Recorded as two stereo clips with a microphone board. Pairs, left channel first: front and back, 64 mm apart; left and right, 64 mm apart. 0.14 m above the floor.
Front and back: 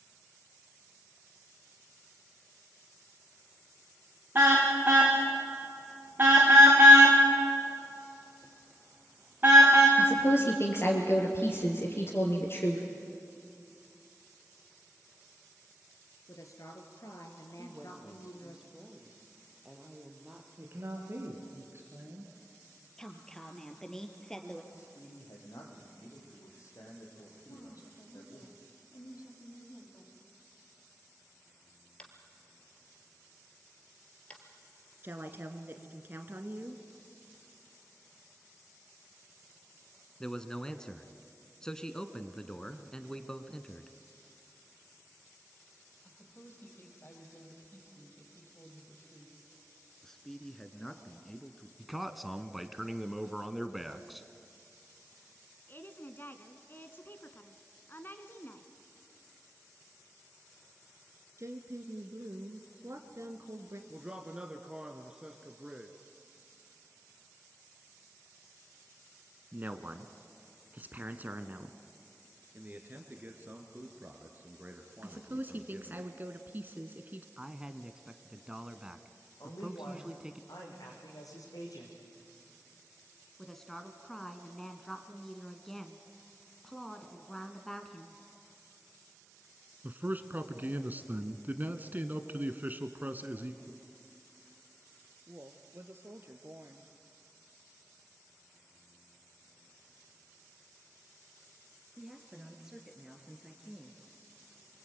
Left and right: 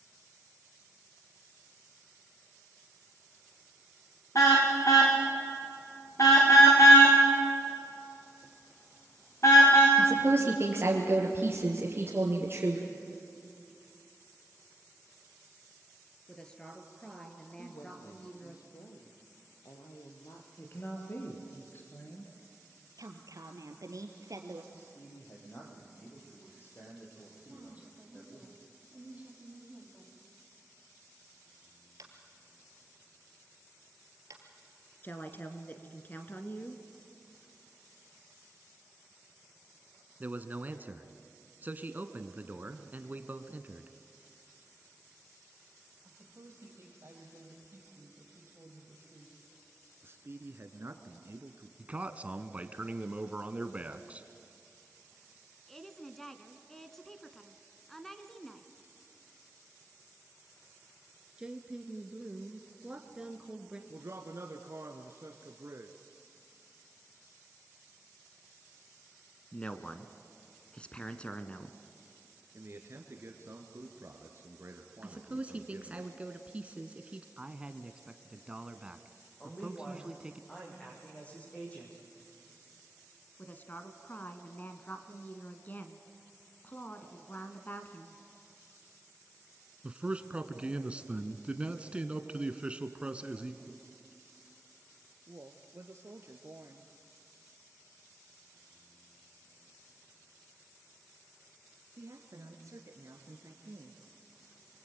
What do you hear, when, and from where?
4.3 s a car horn: 125° left, 5.5 m
10.0 s a woman speaking: 45° right, 3.5 m
16.3 s a woman speaking: 15° left, 3 m
17.6 s a woman speaking: 105° left, 4 m
20.6 s a man speaking: 135° left, 3.5 m
23.0 s a woman speaking: 80° right, 3 m
24.7 s a man speaking: 40° left, 7 m
27.5 s a woman speaking: 20° right, 5.5 m
32.0 s tapping: 70° right, 3 m
35.0 s a woman speaking: 140° left, 1.9 m
40.2 s a man speaking: 70° right, 1.5 m
46.0 s a woman speaking: 50° right, 5 m
50.0 s a man speaking: 75° right, 1.8 m
51.8 s a man speaking: 90° right, 1.1 m
55.7 s a woman speaking: 10° left, 1.6 m
61.4 s a woman speaking: 165° right, 1.9 m
63.9 s a man speaking: 105° right, 1.6 m
69.5 s a man speaking: 145° left, 1.4 m
72.5 s a man speaking: 125° right, 2.5 m
75.0 s a woman speaking: 145° right, 1.3 m
77.4 s a man speaking: 125° right, 1.1 m
79.4 s a man speaking: 20° left, 7 m
83.4 s a woman speaking: 80° left, 1.8 m
89.8 s a man speaking: 145° right, 1.4 m
95.3 s a woman speaking: 130° right, 2 m
102.0 s a woman speaking: 100° right, 2.5 m